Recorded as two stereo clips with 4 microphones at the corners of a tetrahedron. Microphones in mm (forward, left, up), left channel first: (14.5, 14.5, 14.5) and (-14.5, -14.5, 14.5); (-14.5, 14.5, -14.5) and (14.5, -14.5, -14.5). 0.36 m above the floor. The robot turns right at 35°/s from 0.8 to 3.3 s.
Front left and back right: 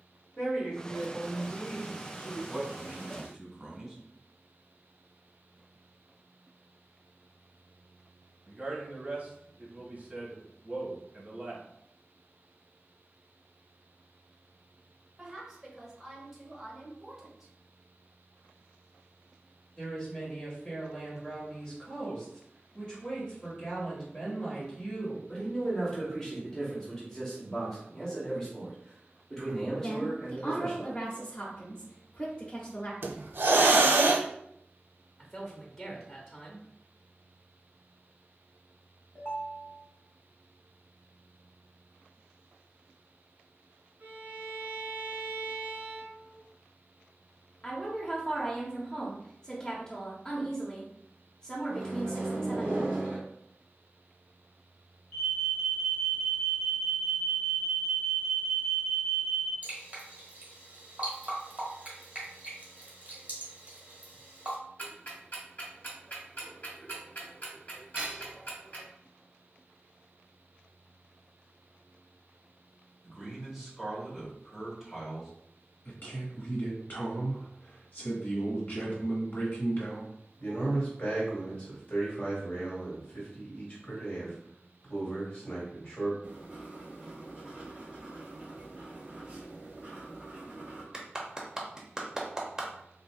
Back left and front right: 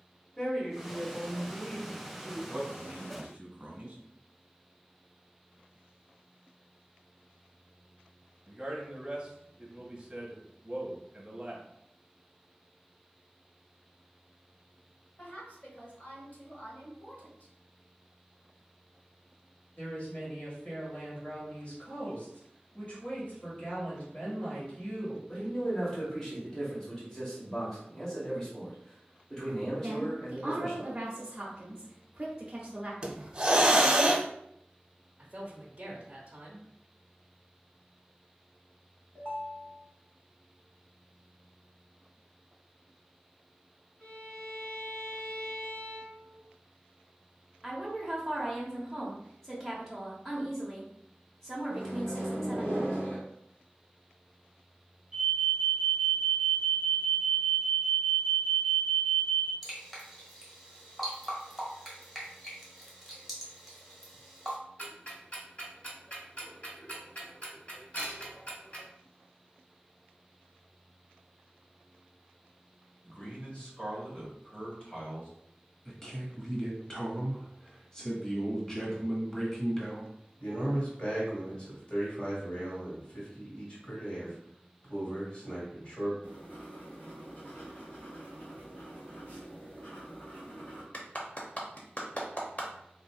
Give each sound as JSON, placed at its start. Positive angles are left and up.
{"t": 0.4, "sound": "a woman speaking", "azimuth_deg": 75, "distance_m": 1.2}
{"t": 2.5, "sound": "a man speaking", "azimuth_deg": -85, "distance_m": 1.1}
{"t": 8.5, "sound": "a man speaking", "azimuth_deg": -115, "distance_m": 1.0}
{"t": 15.2, "sound": "a woman speaking", "azimuth_deg": 145, "distance_m": 1.3}
{"t": 19.8, "sound": "a woman speaking", "azimuth_deg": 105, "distance_m": 1.7}
{"t": 25.3, "sound": "a man speaking", "azimuth_deg": 95, "distance_m": 1.3}
{"t": 29.8, "sound": "a woman speaking", "azimuth_deg": 5, "distance_m": 0.9}
{"t": 33.0, "sound": "a hiss", "azimuth_deg": -110, "distance_m": 0.5}
{"t": 35.2, "sound": "a man speaking", "azimuth_deg": -10, "distance_m": 0.9}
{"t": 39.1, "sound": "a ringtone", "azimuth_deg": 90, "distance_m": 1.4}
{"t": 44.0, "sound": "a violin", "azimuth_deg": -165, "distance_m": 0.8}
{"t": 47.6, "sound": "a woman speaking", "azimuth_deg": 75, "distance_m": 1.2}
{"t": 51.7, "sound": "a microwave", "azimuth_deg": 175, "distance_m": 1.9}
{"t": 55.1, "sound": "an alarm", "azimuth_deg": 20, "distance_m": 1.1}
{"t": 59.6, "sound": "dripping", "azimuth_deg": -150, "distance_m": 1.3}
{"t": 64.8, "sound": "ticking", "azimuth_deg": 90, "distance_m": 1.7}
{"t": 68.0, "sound": "cutlery clinking", "azimuth_deg": 165, "distance_m": 0.9}
{"t": 73.0, "sound": "a man speaking", "azimuth_deg": 135, "distance_m": 1.5}
{"t": 75.8, "sound": "a man speaking", "azimuth_deg": 70, "distance_m": 1.6}
{"t": 80.4, "sound": "a man speaking", "azimuth_deg": 85, "distance_m": 1.8}
{"t": 86.2, "sound": "writing", "azimuth_deg": 165, "distance_m": 1.2}
{"t": 90.9, "sound": "a clap", "azimuth_deg": 155, "distance_m": 0.7}